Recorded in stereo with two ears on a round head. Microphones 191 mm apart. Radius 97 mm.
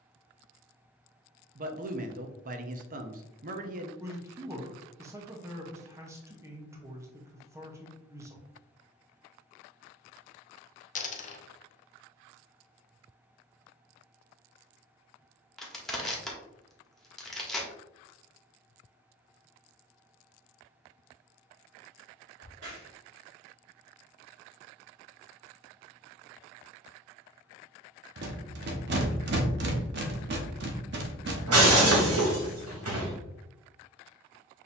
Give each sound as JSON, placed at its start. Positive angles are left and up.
{"t": 1.6, "sound": "a man speaking", "side_deg": -40, "distance_m": 0.6}
{"t": 4.0, "sound": "a man speaking", "side_deg": -15, "distance_m": 0.8}
{"t": 10.9, "sound": "a dropped coin", "side_deg": 40, "distance_m": 0.7}
{"t": 15.6, "sound": "crushing", "side_deg": 0, "distance_m": 1.1}
{"t": 22.4, "sound": "a crack", "side_deg": -60, "distance_m": 2.0}
{"t": 28.2, "sound": "a rattle", "side_deg": -55, "distance_m": 0.7}
{"t": 31.5, "sound": "breaking glass", "side_deg": -90, "distance_m": 1.8}